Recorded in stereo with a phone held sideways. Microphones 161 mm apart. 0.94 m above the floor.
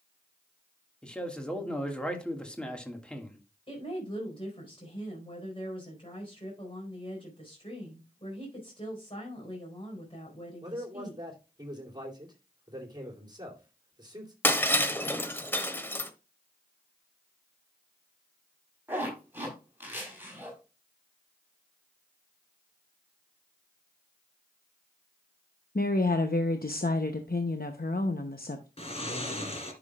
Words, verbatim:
He shoves his old nose right through the smash in the pane. It made little difference to him whether there was a dry strip along the edge of the stream where he could still silently along without wetting Whether his it was feet. that he was invited or that he came of himself, the suits... Mary had a very decided opinion of her own on the subject.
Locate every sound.
1.0 s a man speaking: 5° left (ahead or behind), 1.7 m
3.7 s a woman speaking: 35° left (ahead or behind), 4.5 m
10.6 s a man speaking: 25° right (ahead or behind), 2.5 m
14.4 s breaking glass: 15° left (ahead or behind), 1.1 m
18.9 s a zipper: 10° right (ahead or behind), 4.5 m
25.8 s a woman speaking: 70° left (ahead or behind), 0.8 m
28.8 s snoring: 40° left (ahead or behind), 1.8 m